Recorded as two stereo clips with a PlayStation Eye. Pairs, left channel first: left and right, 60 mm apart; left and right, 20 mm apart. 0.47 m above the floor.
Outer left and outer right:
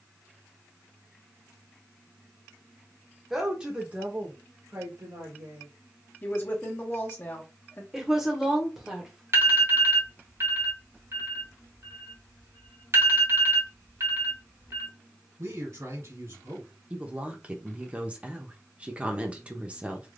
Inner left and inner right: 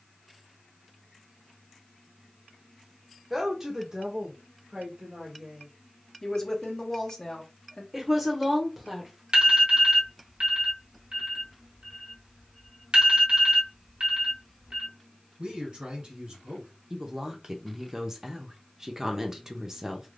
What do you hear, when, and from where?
3.3 s a woman speaking: 5° right (ahead or behind), 0.9 m; by 5.7 s 60° right (ahead or behind), 1.6 m
6.2 s a woman speaking: 35° left (ahead or behind), 1.1 m
7.9 s a woman speaking: 5° right (ahead or behind), 1.2 m
9.3 s an alarm: 50° right (ahead or behind), 1.3 m
15.4 s a man speaking: 55° right (ahead or behind), 2 m
16.9 s a woman speaking: 20° right (ahead or behind), 0.7 m